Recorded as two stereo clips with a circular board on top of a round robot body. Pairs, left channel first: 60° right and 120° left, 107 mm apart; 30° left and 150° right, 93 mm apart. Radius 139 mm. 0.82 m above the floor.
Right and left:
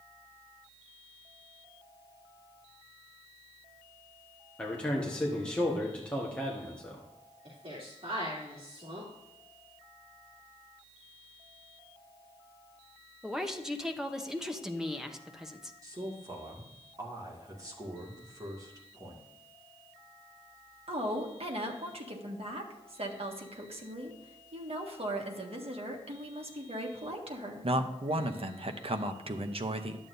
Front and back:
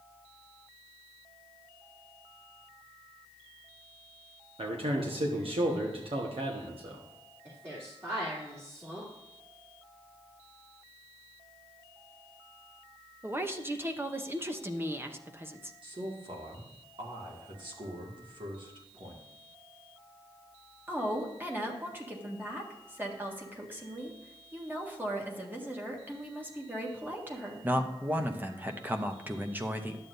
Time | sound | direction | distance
4.6 | a man speaking | 140° right | 1.3 m
7.5 | a woman speaking | 150° left | 2.5 m
13.2 | a woman speaking | 160° right | 1.0 m
15.8 | a man speaking | straight behind | 2 m
20.9 | a woman speaking | 140° left | 1.6 m
27.6 | a man speaking | 140° left | 0.9 m